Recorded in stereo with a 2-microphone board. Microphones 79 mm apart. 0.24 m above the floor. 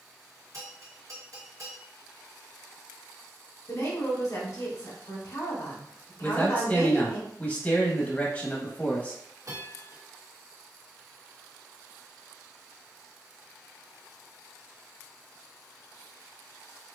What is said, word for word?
The main road was empty except for a caravan. A Without caravan standing up, we stared in the direction of the forest.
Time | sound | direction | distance
0.5 | a bell | 50° right (ahead or behind) | 2 m
3.7 | a woman speaking | 50° left (ahead or behind) | 1.9 m
6.2 | a man speaking | 20° left (ahead or behind) | 1.1 m
9.4 | a bell | 55° right (ahead or behind) | 2.0 m